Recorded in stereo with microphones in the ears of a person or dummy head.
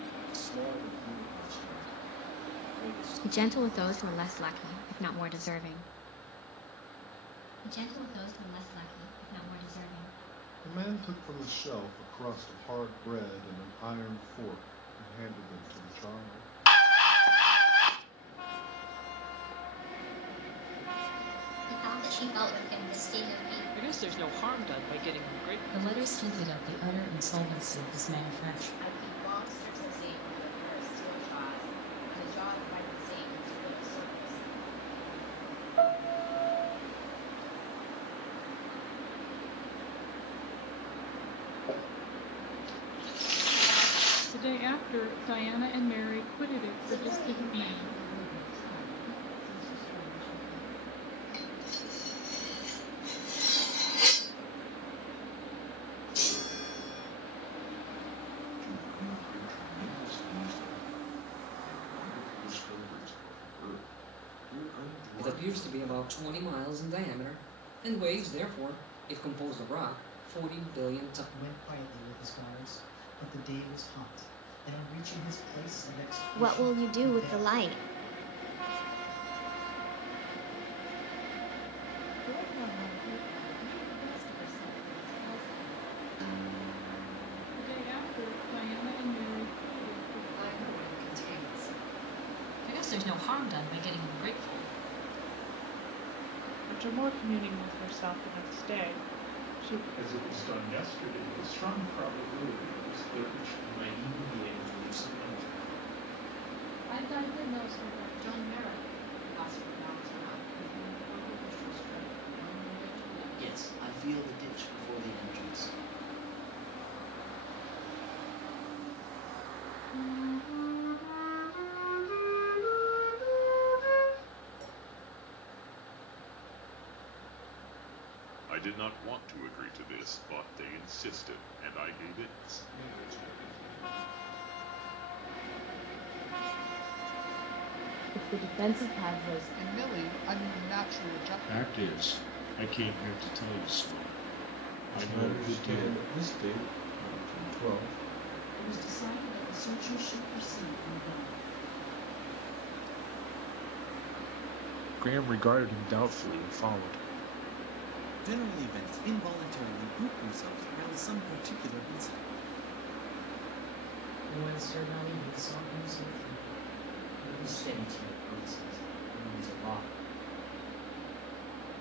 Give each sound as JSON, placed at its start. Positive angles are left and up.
{"t": 0.3, "sound": "a man speaking", "side_deg": -65, "distance_m": 3.5}
{"t": 3.2, "sound": "a woman speaking", "side_deg": 55, "distance_m": 0.5}
{"t": 7.6, "sound": "a woman speaking", "side_deg": 75, "distance_m": 2.5}
{"t": 10.6, "sound": "a man speaking", "side_deg": 15, "distance_m": 1.4}
{"t": 16.7, "sound": "a scream", "side_deg": 75, "distance_m": 1.0}
{"t": 21.7, "sound": "a woman speaking", "side_deg": -75, "distance_m": 3.5}
{"t": 23.8, "sound": "a woman speaking", "side_deg": -65, "distance_m": 0.6}
{"t": 25.7, "sound": "a woman speaking", "side_deg": -70, "distance_m": 1.3}
{"t": 28.8, "sound": "a woman speaking", "side_deg": 75, "distance_m": 2.5}
{"t": 35.8, "sound": "a piano", "side_deg": -75, "distance_m": 4.0}
{"t": 41.7, "sound": "crumpling", "side_deg": 30, "distance_m": 1.7}
{"t": 44.3, "sound": "a woman speaking", "side_deg": 60, "distance_m": 0.8}
{"t": 46.9, "sound": "a woman speaking", "side_deg": 85, "distance_m": 4.5}
{"t": 51.3, "sound": "cutlery clinking", "side_deg": 45, "distance_m": 1.6}
{"t": 56.1, "sound": "a chime", "side_deg": 65, "distance_m": 4.5}
{"t": 58.6, "sound": "a man speaking", "side_deg": -45, "distance_m": 3.5}
{"t": 65.2, "sound": "a man speaking", "side_deg": -40, "distance_m": 2.5}
{"t": 71.3, "sound": "a man speaking", "side_deg": 90, "distance_m": 4.5}
{"t": 76.3, "sound": "a woman speaking", "side_deg": -60, "distance_m": 0.7}
{"t": 82.3, "sound": "a woman speaking", "side_deg": 55, "distance_m": 1.7}
{"t": 86.2, "sound": "a guitar", "side_deg": -90, "distance_m": 1.9}
{"t": 87.6, "sound": "a woman speaking", "side_deg": 45, "distance_m": 1.7}
{"t": 90.4, "sound": "a woman speaking", "side_deg": -50, "distance_m": 6.0}
{"t": 92.7, "sound": "a woman speaking", "side_deg": -80, "distance_m": 2.0}
{"t": 96.7, "sound": "a woman speaking", "side_deg": -35, "distance_m": 1.0}
{"t": 99.9, "sound": "a man speaking", "side_deg": -40, "distance_m": 4.5}
{"t": 103.6, "sound": "a man speaking", "side_deg": -50, "distance_m": 4.5}
{"t": 106.9, "sound": "a woman speaking", "side_deg": -20, "distance_m": 2.5}
{"t": 108.2, "sound": "a woman speaking", "side_deg": -30, "distance_m": 3.5}
{"t": 113.3, "sound": "a man speaking", "side_deg": -45, "distance_m": 3.5}
{"t": 119.9, "sound": "a flute", "side_deg": 30, "distance_m": 4.0}
{"t": 124.6, "sound": "a clink", "side_deg": -55, "distance_m": 4.5}
{"t": 128.5, "sound": "a man speaking", "side_deg": -60, "distance_m": 1.1}
{"t": 132.4, "sound": "a man speaking", "side_deg": -70, "distance_m": 6.0}
{"t": 138.2, "sound": "a woman speaking", "side_deg": -20, "distance_m": 0.7}
{"t": 139.6, "sound": "a woman speaking", "side_deg": -40, "distance_m": 0.8}
{"t": 141.5, "sound": "a man speaking", "side_deg": 55, "distance_m": 1.4}
{"t": 144.9, "sound": "a man speaking", "side_deg": -85, "distance_m": 1.5}
{"t": 148.6, "sound": "a woman speaking", "side_deg": 85, "distance_m": 1.1}
{"t": 155.0, "sound": "a man speaking", "side_deg": -85, "distance_m": 0.5}
{"t": 158.2, "sound": "a man speaking", "side_deg": -60, "distance_m": 0.7}
{"t": 164.3, "sound": "a man speaking", "side_deg": -50, "distance_m": 7.0}
{"t": 167.4, "sound": "a man speaking", "side_deg": -25, "distance_m": 4.0}